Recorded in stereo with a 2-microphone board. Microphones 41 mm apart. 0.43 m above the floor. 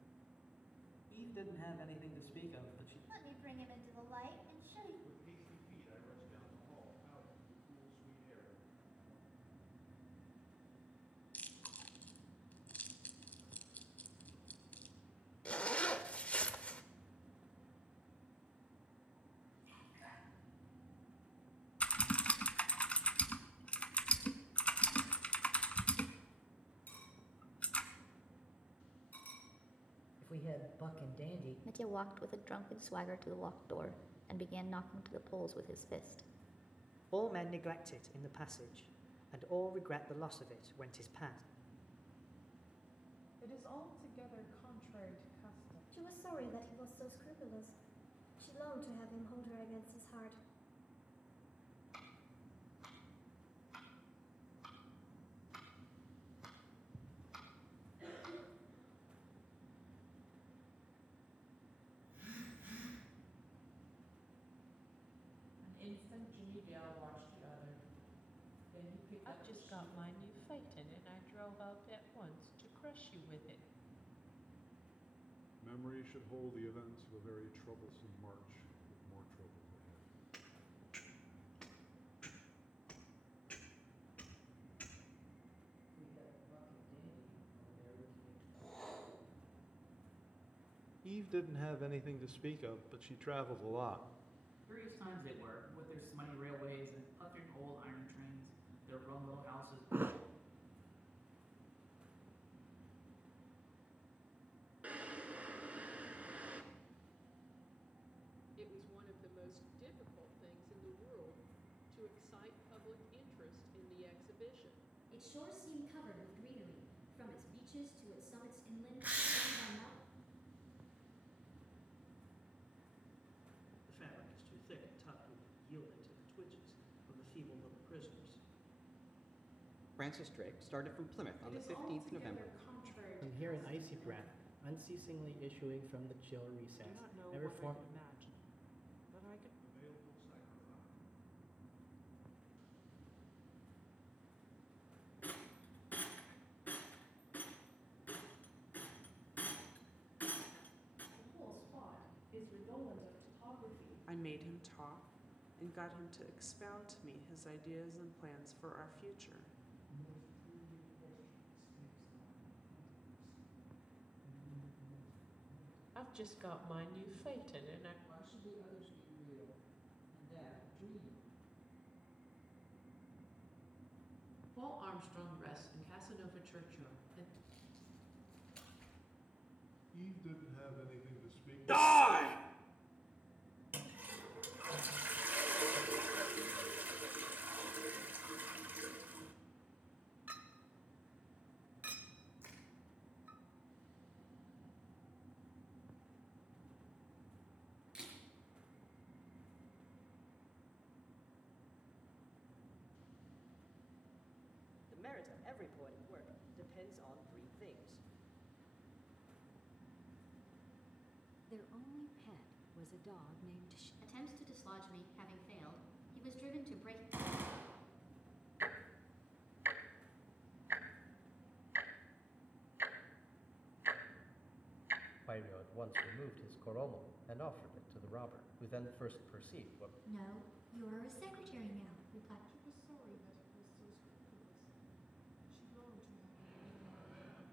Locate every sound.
1.1 s a man speaking: 75° left (ahead or behind), 2.5 m
3.1 s a woman speaking: 75° right (ahead or behind), 2.5 m
5.0 s a man speaking: 10° right (ahead or behind), 4.5 m
11.3 s chewing: 45° left (ahead or behind), 1.0 m
15.4 s a zipper: 40° left (ahead or behind), 0.8 m
19.6 s dripping: 80° right, 9 m
21.8 s typing on a keyboard: 35° left (ahead or behind), 0.9 m
26.9 s cutlery clinking: 55° left (ahead or behind), 2.5 m
30.2 s a man speaking: 40° left (ahead or behind), 1.8 m
31.6 s a woman speaking: 35° left (ahead or behind), 0.9 m
37.1 s a man speaking: 20° left (ahead or behind), 0.9 m
43.4 s a woman speaking: 25° left (ahead or behind), 1.6 m
45.9 s a woman speaking: 50° left (ahead or behind), 1.5 m
51.9 s ticking: 15° right (ahead or behind), 3.5 m
58.0 s a cough: 35° right (ahead or behind), 6 m
62.0 s a phone buzzing: 60° right (ahead or behind), 9 m
65.6 s a woman speaking: 70° right (ahead or behind), 3.5 m
69.2 s a woman speaking: 35° left (ahead or behind), 1.9 m
75.6 s a man speaking: 30° left (ahead or behind), 0.9 m
80.3 s footsteps: 5° left (ahead or behind), 3 m; by 84.9 s 40° left (ahead or behind), 4 m
85.9 s a man speaking: 35° right (ahead or behind), 5 m
88.5 s a whoosh: centre (ahead or behind), 4 m
91.0 s a man speaking: 25° right (ahead or behind), 0.8 m
94.7 s a man speaking: 75° right (ahead or behind), 4 m
99.9 s a thud: 75° right (ahead or behind), 0.9 m
104.8 s a drawer: 40° right (ahead or behind), 1.5 m
108.6 s a woman speaking: 15° right (ahead or behind), 1.1 m
115.1 s a woman speaking: 15° right (ahead or behind), 6 m
119.0 s a drill: 45° right (ahead or behind), 4.5 m
123.9 s a man speaking: 10° left (ahead or behind), 4.5 m
130.0 s a man speaking: centre (ahead or behind), 0.8 m
131.4 s a woman speaking: 10° right (ahead or behind), 7.5 m
133.2 s a man speaking: 40° right (ahead or behind), 1.1 m
136.7 s a woman speaking: 40° right (ahead or behind), 1.4 m
139.6 s a man speaking: 20° left (ahead or behind), 4 m
145.2 s a rattle: 45° left (ahead or behind), 1.8 m
151.2 s a woman speaking: 75° right (ahead or behind), 8 m
154.1 s a woman speaking: 10° left (ahead or behind), 1.2 m
159.9 s a man speaking: 50° right (ahead or behind), 6 m
165.9 s a woman speaking: 20° right (ahead or behind), 2 m
168.0 s a woman speaking: 5° left (ahead or behind), 4 m
174.6 s a woman speaking: 15° right (ahead or behind), 4.5 m
177.3 s sawing: 20° left (ahead or behind), 4 m
179.9 s a man speaking: 20° left (ahead or behind), 4.5 m
181.7 s a shout: 30° left (ahead or behind), 1.4 m
183.7 s a toilet flushing: 50° right (ahead or behind), 1.0 m
190.3 s a clink: 50° right (ahead or behind), 1.0 m
192.4 s crushing: 70° right (ahead or behind), 3.5 m
197.9 s a camera shutter: 25° right (ahead or behind), 5.5 m
204.9 s a man speaking: 10° left (ahead or behind), 1.4 m
211.5 s a woman speaking: 5° left (ahead or behind), 0.9 m
214.0 s a woman speaking: 25° left (ahead or behind), 3.5 m
217.1 s a gunshot: 70° right (ahead or behind), 1.8 m
218.6 s ticking: 80° right, 0.8 m
225.3 s a man speaking: 40° left (ahead or behind), 1.4 m
230.1 s a woman speaking: 5° right (ahead or behind), 5 m
232.5 s a woman speaking: 25° right (ahead or behind), 3.5 m
236.3 s a microwave: 20° right (ahead or behind), 4 m